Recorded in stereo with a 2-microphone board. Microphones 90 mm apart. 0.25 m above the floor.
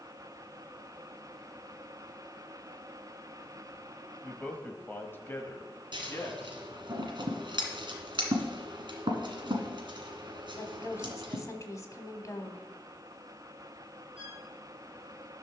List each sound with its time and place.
4.2 s a man speaking: 10° left (ahead or behind), 1.2 m; by 6.6 s 35° left (ahead or behind), 1.7 m
5.9 s scissors: 60° right (ahead or behind), 1.7 m
10.6 s a woman speaking: 35° left (ahead or behind), 1.3 m
14.2 s a violin: 10° right (ahead or behind), 2.5 m